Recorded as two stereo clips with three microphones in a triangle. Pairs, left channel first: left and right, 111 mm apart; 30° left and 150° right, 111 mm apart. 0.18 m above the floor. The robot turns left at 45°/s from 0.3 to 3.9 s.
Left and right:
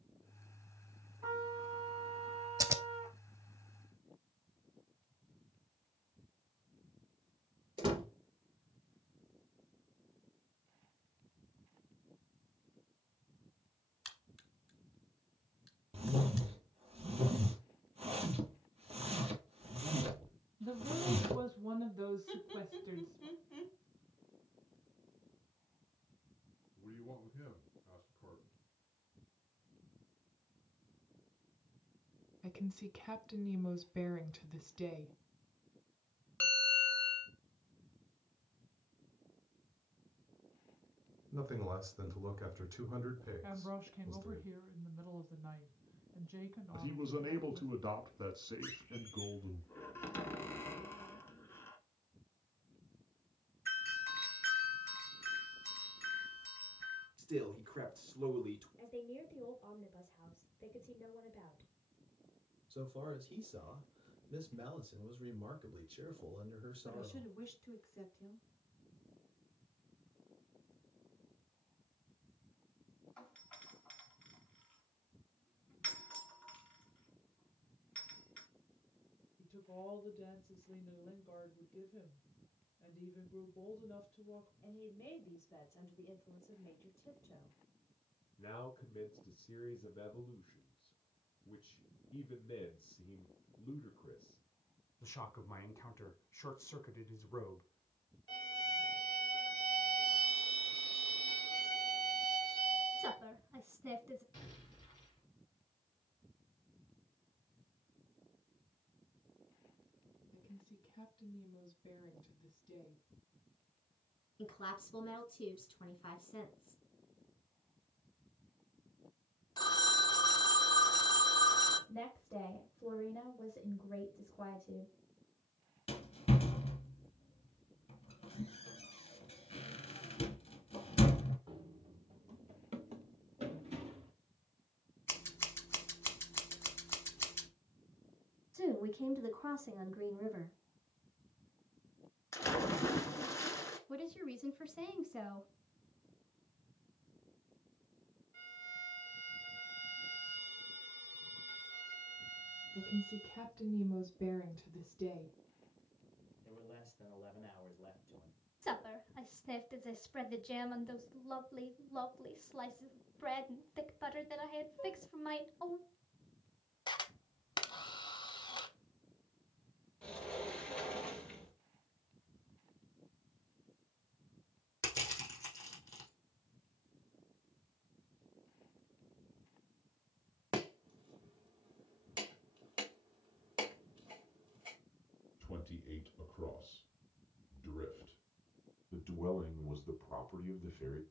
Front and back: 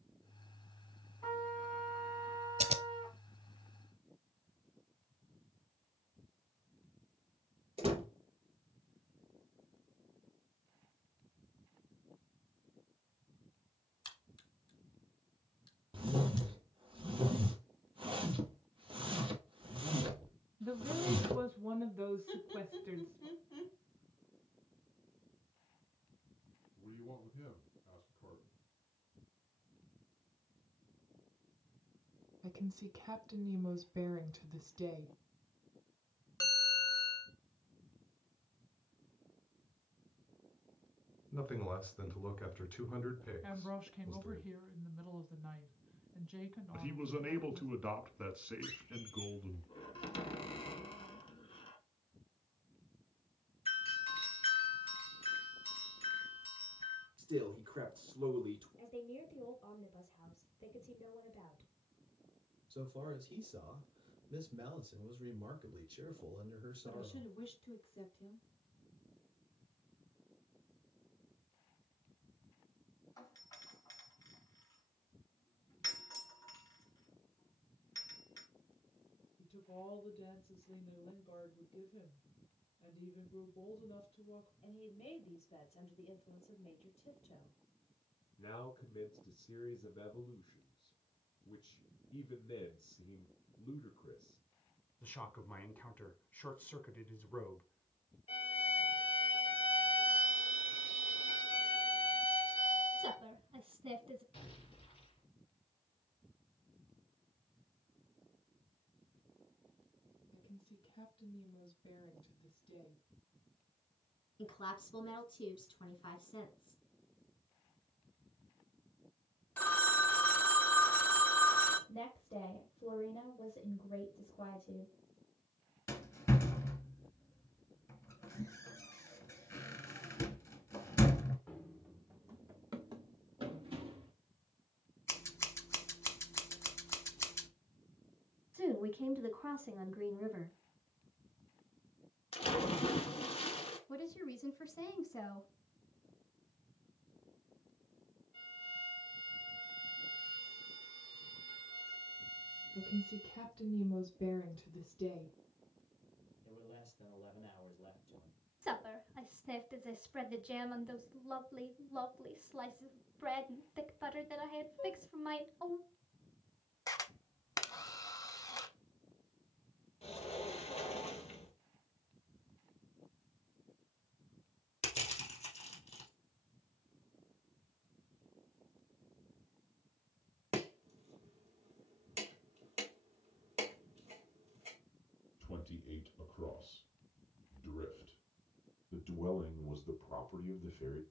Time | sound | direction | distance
1.2 | a trumpet | 25° right | 2.5 m
2.6 | scissors | 150° right | 0.7 m
7.8 | a door slam | 130° right | 2 m
14.1 | a crack | straight ahead | 2 m
15.9 | a whoosh | 115° right | 1.5 m
20.6 | a woman speaking | 90° right | 1.3 m
22.3 | laughter | 15° left | 1.6 m
26.8 | a man speaking | 25° left | 3 m
32.4 | a woman speaking | 175° right | 1.2 m
36.4 | a bell | 25° left | 1.5 m
41.3 | a man speaking | 45° right | 1.6 m
43.4 | a woman speaking | 80° right | 1.3 m
46.7 | a man speaking | 75° right | 1.4 m
48.6 | a squeak | 25° left | 1.0 m
53.6 | a doorbell | 30° left | 3.5 m
57.2 | a man speaking | 120° right | 2.5 m
58.8 | a woman speaking | 25° left | 4 m
62.7 | a man speaking | 115° right | 2.5 m
66.8 | a woman speaking | 30° left | 2.5 m
73.2 | a doorbell | 15° left | 2 m
79.4 | a woman speaking | 30° left | 3.5 m
84.6 | a woman speaking | 25° left | 3.5 m
88.4 | a man speaking | 55° left | 3 m
95.0 | a man speaking | 85° left | 1.3 m
98.3 | a violin | 45° left | 3 m
103.0 | a woman speaking | 155° right | 2 m
104.3 | an explosion | 45° left | 3.5 m
110.3 | a woman speaking | 50° left | 3 m
114.4 | a woman speaking | 55° left | 3 m
119.6 | a phone ringing | 95° left | 0.8 m
121.9 | a woman speaking | 20° left | 2.5 m
125.9 | a rattle | 90° left | 1.0 m
131.5 | running footsteps | 45° right | 1.2 m
135.1 | scissors | 55° left | 1.1 m
138.5 | a woman speaking | 105° right | 1.0 m
142.3 | a splash | 30° left | 0.9 m
143.9 | a woman speaking | 10° right | 1.4 m
148.3 | a violin | 40° left | 2.5 m
152.8 | a woman speaking | 40° left | 1.9 m
156.4 | a man speaking | 30° left | 3.5 m
158.6 | a woman speaking | 155° left | 1.1 m
164.8 | dishes clattering | 45° left | 1.1 m
166.9 | a camera shutter | 70° left | 0.5 m
170.0 | a sliding door | 10° left | 1.1 m
174.8 | crushing | 25° left | 3 m
180.5 | chopping | 135° right | 2.5 m
185.4 | a man speaking | 25° left | 3.5 m
188.9 | a man speaking | 25° left | 3.5 m